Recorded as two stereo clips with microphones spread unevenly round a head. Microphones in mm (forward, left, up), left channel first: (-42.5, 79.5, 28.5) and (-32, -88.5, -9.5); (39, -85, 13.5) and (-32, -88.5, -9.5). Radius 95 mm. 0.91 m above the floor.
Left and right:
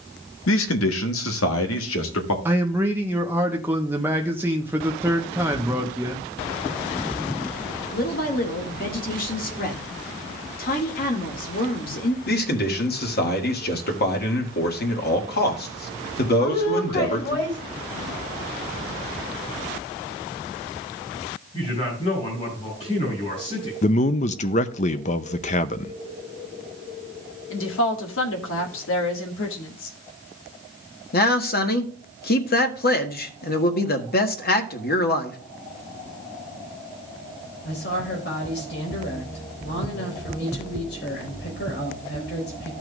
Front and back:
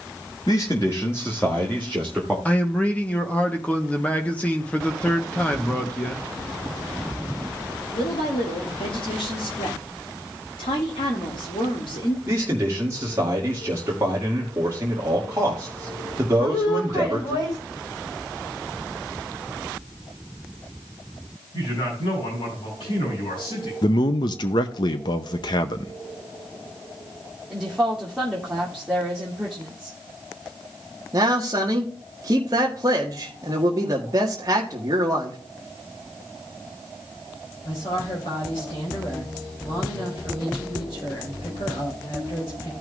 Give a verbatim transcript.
These conditions societies justify. I am reading your article in the magazine for the third time, Rodya. Little by little, vegetation spread. Tiny animals, worms, in... These conditions society is justified in enforcing at all costs. To those who endeavor to... You do not know on what volcano you are sitting. The moon was directly above the cabin. In default of thunderclaps, there is impertinence. Now, Sonny, keep that pledge, and it will be the best act of your life. I saw her body stand erect, long enough for me to reach her and pick her up after its picked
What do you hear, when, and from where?
0.5 s a man speaking: 75° left, 1.0 m; by 2.4 s 95° left, 2.0 m
2.5 s a man speaking: 90° right, 0.9 m
7.9 s a woman speaking: 45° left, 1.8 m
12.3 s a man speaking: 125° left, 1.8 m
16.4 s a woman speaking: 35° left, 5.5 m
21.5 s a man speaking: 30° left, 6.5 m
23.8 s a man speaking: 40° left, 0.5 m
27.5 s a woman speaking: 95° left, 1.9 m
31.1 s a man speaking: 130° left, 1.4 m
37.6 s a woman speaking: 50° left, 4 m